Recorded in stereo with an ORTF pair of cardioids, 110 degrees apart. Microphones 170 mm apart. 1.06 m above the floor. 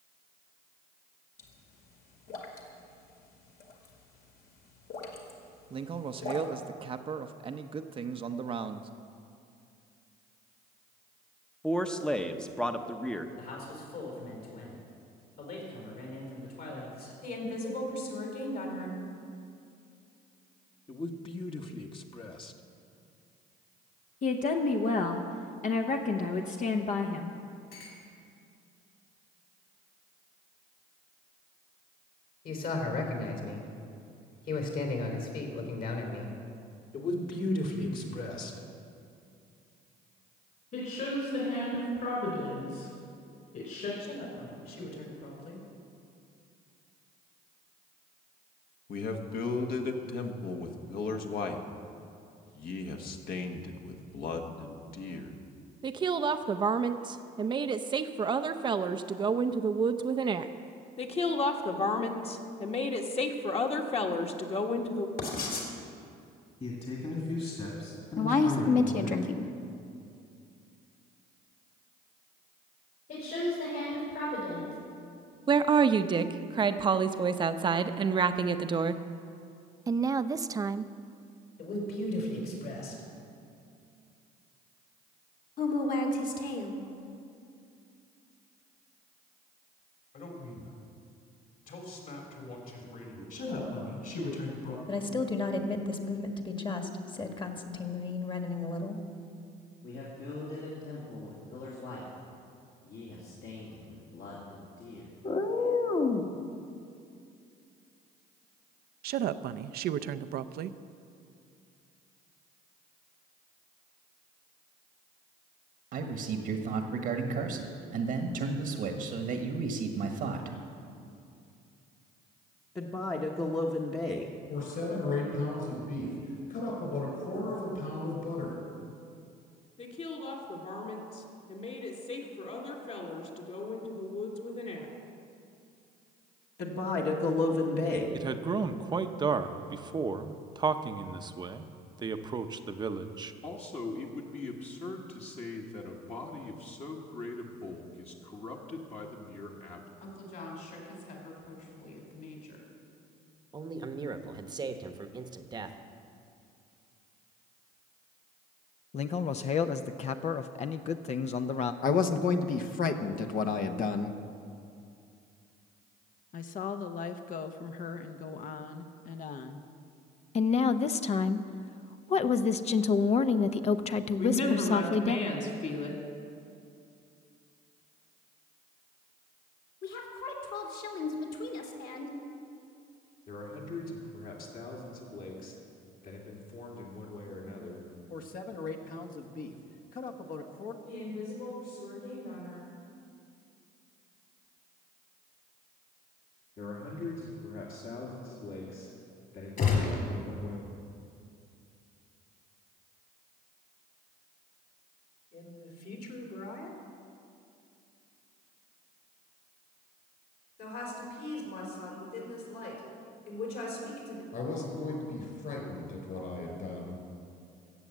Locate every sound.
1.4 s a pop: 60° left, 2 m
5.7 s a man speaking: 30° right, 0.7 m
11.6 s a man speaking: 5° left, 0.9 m
13.4 s a man speaking: 65° left, 4.5 m
17.2 s a woman speaking: 55° left, 3.5 m
20.9 s a man speaking: 30° left, 1.1 m
24.2 s a woman speaking: 50° left, 0.9 m
27.7 s a clink: 70° left, 4.5 m
32.5 s a man speaking: 60° left, 3.5 m
36.9 s a man speaking: 60° left, 3 m
40.7 s a woman speaking: 50° left, 4 m
44.0 s a woman speaking: 65° left, 4.5 m
48.9 s a man speaking: 65° left, 1.5 m
55.8 s a woman speaking: 30° right, 0.6 m
61.0 s a woman speaking: 35° left, 1.5 m
65.2 s writing: 60° left, 3 m
66.6 s a man speaking: 35° left, 2 m
68.2 s a woman speaking: 50° left, 1.4 m
73.1 s a woman speaking: 70° left, 6 m
75.5 s a woman speaking: 30° right, 0.8 m
79.9 s a woman speaking: 20° right, 0.5 m
81.6 s a man speaking: 65° left, 5 m
85.6 s a woman speaking: 55° left, 2.5 m
90.1 s a man speaking: 60° left, 4 m
93.3 s a woman speaking: 55° left, 5 m
94.9 s a woman speaking: 30° left, 1.6 m
99.8 s a man speaking: 70° left, 3 m
105.2 s a cat meowing: 35° left, 1.1 m
109.0 s a woman speaking: 65° right, 0.6 m
115.9 s a man speaking: 65° right, 1.4 m
122.8 s a woman speaking: 20° left, 1.1 m
124.5 s a man speaking: 55° left, 5.5 m
129.8 s a woman speaking: 40° left, 3 m
136.6 s a woman speaking: 65° left, 2 m
138.1 s a man speaking: 25° right, 0.8 m
143.4 s a man speaking: 40° left, 1.4 m
150.0 s a woman speaking: 60° left, 4.5 m
153.5 s a man speaking: 25° right, 1.0 m
158.9 s a man speaking: 40° left, 0.5 m
161.8 s a man speaking: 55° left, 1.0 m
166.3 s a woman speaking: 55° left, 0.9 m
170.3 s a woman speaking: 40° left, 0.6 m
174.2 s a woman speaking: 45° left, 2.5 m
179.8 s a woman speaking: 65° left, 3 m
183.3 s a man speaking: 60° left, 2.5 m
188.1 s a man speaking: 60° left, 1.5 m
190.8 s a woman speaking: 60° left, 4 m
196.6 s a man speaking: 60° left, 2 m
199.6 s a gunshot: 50° left, 4.5 m
205.3 s a man speaking: 60° left, 3 m
210.6 s a woman speaking: 70° left, 5 m
214.3 s a man speaking: 55° left, 4.5 m